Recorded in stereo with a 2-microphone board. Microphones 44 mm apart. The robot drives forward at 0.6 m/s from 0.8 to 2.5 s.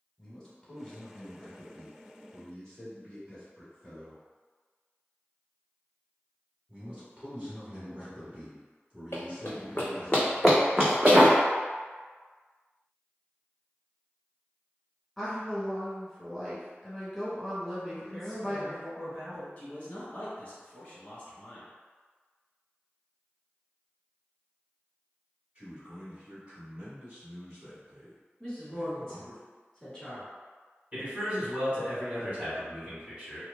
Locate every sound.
0.2 s a man speaking: 15° left (ahead or behind), 1.0 m
6.7 s a man speaking: 30° right (ahead or behind), 1.3 m
9.1 s running footsteps: 60° left (ahead or behind), 1.0 m; by 11.3 s 30° right (ahead or behind), 1.0 m
15.2 s a woman speaking: 5° left (ahead or behind), 0.9 m
17.9 s a woman speaking: 25° right (ahead or behind), 1.0 m
19.6 s a man speaking: 30° left (ahead or behind), 1.3 m
25.6 s a man speaking: 25° right (ahead or behind), 1.4 m
28.4 s a woman speaking: centre (ahead or behind), 1.4 m
30.9 s a man speaking: 30° right (ahead or behind), 1.3 m